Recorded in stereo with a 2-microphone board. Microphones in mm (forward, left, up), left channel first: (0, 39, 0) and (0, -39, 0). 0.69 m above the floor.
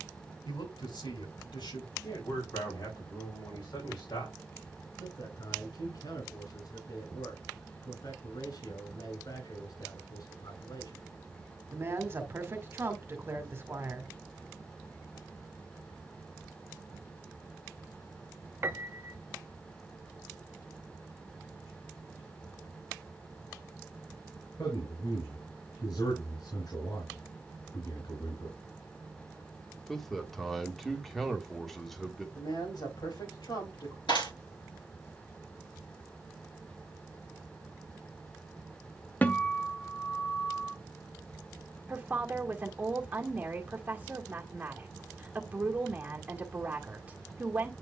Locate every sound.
0.5 s a man speaking: 75° left (ahead or behind), 6 m
2.0 s a man speaking: 75° left (ahead or behind), 4.5 m
5.0 s a man speaking: 60° left (ahead or behind), 4 m
11.7 s a man speaking: 30° right (ahead or behind), 1.8 m
18.6 s a piano: 30° right (ahead or behind), 0.5 m
24.6 s a man speaking: 60° left (ahead or behind), 4.5 m
29.9 s a man speaking: 5° left (ahead or behind), 1.5 m
32.4 s a man speaking: 65° left (ahead or behind), 4.5 m
34.1 s a clap: 90° left, 7 m
39.2 s a guitar: 20° left (ahead or behind), 0.5 m
41.9 s a woman speaking: 20° right (ahead or behind), 1.7 m